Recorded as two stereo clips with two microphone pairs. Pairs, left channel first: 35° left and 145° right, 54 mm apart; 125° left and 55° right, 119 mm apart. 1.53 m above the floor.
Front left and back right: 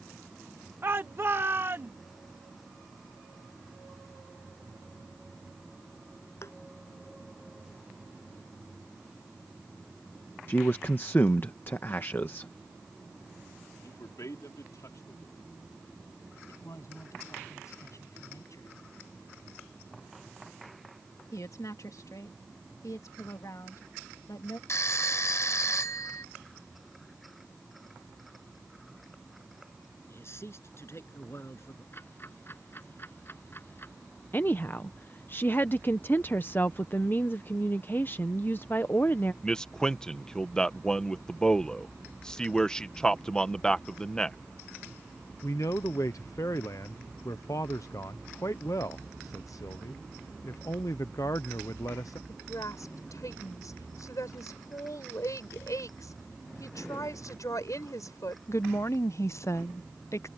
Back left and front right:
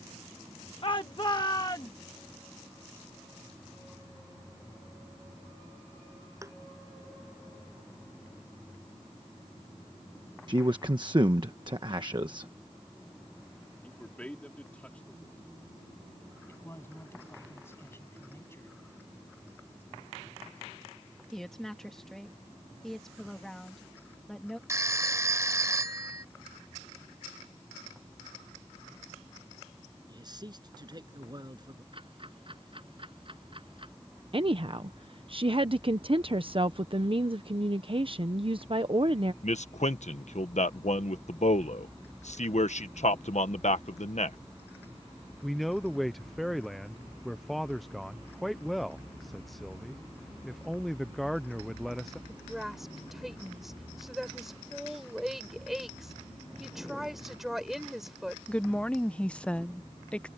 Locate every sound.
0.8 s a shout: 170° left; by 1.9 s straight behind
6.4 s a thud: 10° left
10.5 s a man speaking: 10° right
13.8 s a man speaking: 45° left
16.5 s a man speaking: 55° left
21.3 s a woman speaking: 40° left
24.7 s a phone ringing: 10° left
30.1 s a man speaking: straight ahead
31.9 s ticking: 10° right
34.3 s a woman speaking: 15° right
39.4 s a man speaking: 115° left
45.4 s a man speaking: 35° left
52.3 s a woman speaking: 35° left
58.5 s a woman speaking: 45° left